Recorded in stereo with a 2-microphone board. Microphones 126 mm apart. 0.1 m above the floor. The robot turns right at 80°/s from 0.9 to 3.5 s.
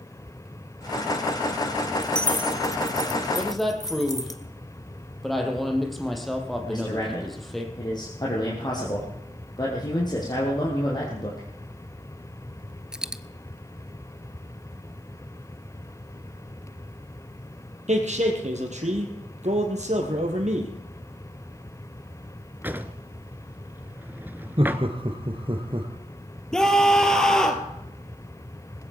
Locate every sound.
2.0 s keys jangling: centre (ahead or behind), 1.2 m; by 4.3 s 30° left (ahead or behind), 1.2 m
3.4 s a woman speaking: 10° left (ahead or behind), 3.5 m; by 7.6 s centre (ahead or behind), 3.5 m
6.6 s a man speaking: 35° left (ahead or behind), 3.5 m
12.9 s a dropped coin: 5° right (ahead or behind), 0.6 m
17.9 s a man speaking: 65° right (ahead or behind), 3.5 m
22.6 s a drawer: 15° right (ahead or behind), 0.9 m
24.6 s laughter: 45° right (ahead or behind), 2.5 m
26.5 s a scream: 5° left (ahead or behind), 2 m